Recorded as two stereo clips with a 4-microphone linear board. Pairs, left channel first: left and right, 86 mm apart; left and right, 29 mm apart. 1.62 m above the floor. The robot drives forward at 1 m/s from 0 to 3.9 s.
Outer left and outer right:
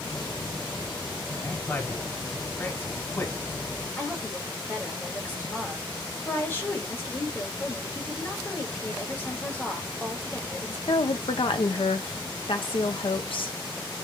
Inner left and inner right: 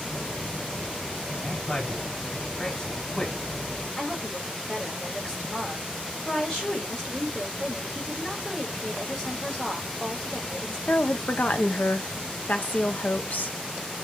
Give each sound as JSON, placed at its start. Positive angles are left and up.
{"t": 1.4, "sound": "a man speaking", "side_deg": 20, "distance_m": 4.5}
{"t": 4.0, "sound": "a woman speaking", "side_deg": 20, "distance_m": 5.0}
{"t": 10.9, "sound": "a woman speaking", "side_deg": 70, "distance_m": 1.2}